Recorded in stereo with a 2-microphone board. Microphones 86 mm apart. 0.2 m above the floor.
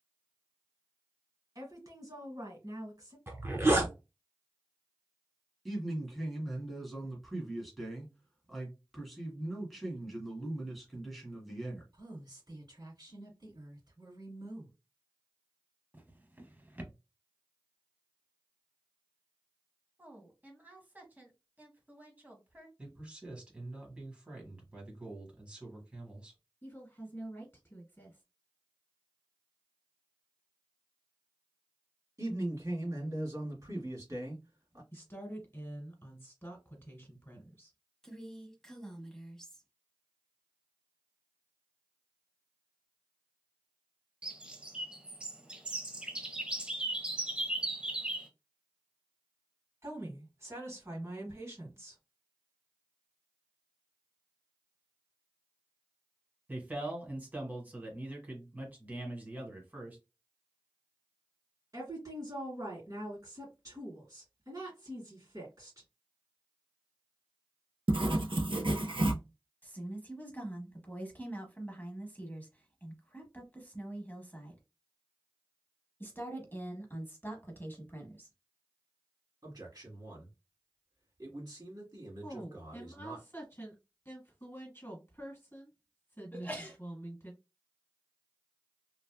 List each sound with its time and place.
1.6 s a woman speaking: 45° right (ahead or behind), 1.8 m
3.3 s a zipper: 30° right (ahead or behind), 0.9 m
5.7 s a man speaking: centre (ahead or behind), 1.6 m
11.9 s a woman speaking: 55° right (ahead or behind), 2.5 m
15.9 s a drawer: 20° right (ahead or behind), 0.6 m
20.0 s a woman speaking: 20° right (ahead or behind), 1.2 m
22.8 s a man speaking: 15° right (ahead or behind), 1.3 m
26.6 s a woman speaking: 25° left (ahead or behind), 1.8 m
32.2 s a man speaking: 40° right (ahead or behind), 1.8 m
34.9 s a woman speaking: 25° left (ahead or behind), 1.4 m
38.0 s a woman speaking: 5° left (ahead or behind), 1.0 m
44.2 s a bird: 10° right (ahead or behind), 0.8 m
49.8 s a woman speaking: 35° right (ahead or behind), 1.7 m
56.5 s a man speaking: 20° right (ahead or behind), 1.3 m
61.7 s a woman speaking: 40° right (ahead or behind), 2.5 m
67.9 s writing: 85° right, 0.7 m
69.6 s a woman speaking: 20° left (ahead or behind), 1.0 m
76.0 s a woman speaking: 25° left (ahead or behind), 1.0 m
79.4 s a man speaking: 55° right (ahead or behind), 1.9 m
82.2 s a woman speaking: 30° left (ahead or behind), 1.8 m
86.3 s a sneeze: 20° left (ahead or behind), 1.0 m